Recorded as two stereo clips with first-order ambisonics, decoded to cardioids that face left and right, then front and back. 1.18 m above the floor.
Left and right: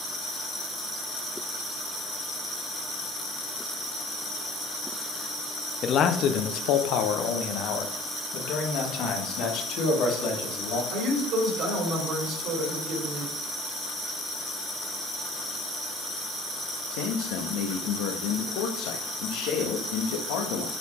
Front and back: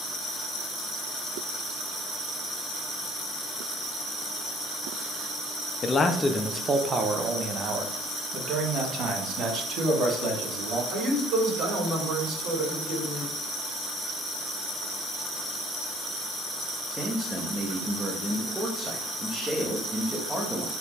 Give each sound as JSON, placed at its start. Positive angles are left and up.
{"t": 5.8, "sound": "a man speaking", "azimuth_deg": 45, "distance_m": 0.6}
{"t": 10.9, "sound": "a woman speaking", "azimuth_deg": -135, "distance_m": 3.5}
{"t": 16.9, "sound": "a man speaking", "azimuth_deg": 95, "distance_m": 1.2}